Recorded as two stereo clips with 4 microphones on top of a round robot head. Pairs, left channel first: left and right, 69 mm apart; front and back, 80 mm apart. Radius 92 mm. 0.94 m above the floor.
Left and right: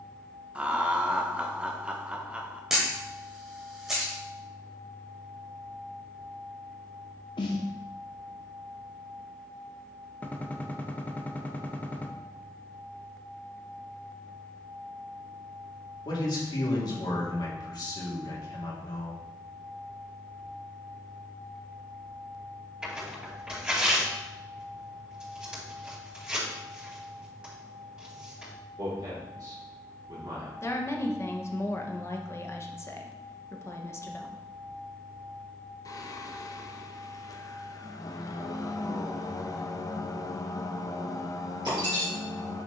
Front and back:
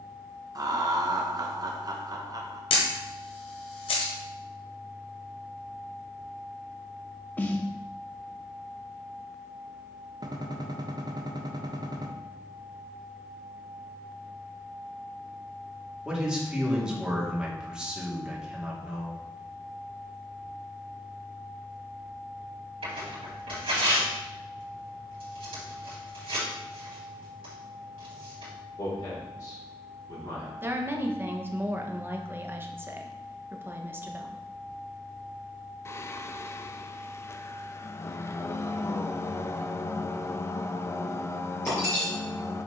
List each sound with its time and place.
0.6 s laughter: 160° right, 0.8 m
2.7 s a camera shutter: 5° right, 1.2 m
7.4 s a snare drum: 70° left, 0.7 m
10.2 s a gunshot: 155° left, 1.0 m
16.1 s a man speaking: 100° left, 2 m
22.8 s tearing paper: 165° right, 3 m
28.8 s a man speaking: 50° right, 2.5 m
30.6 s a woman speaking: 125° left, 1.2 m
35.9 s singing: 55° left, 0.6 m
41.6 s breaking glass: 65° right, 3.5 m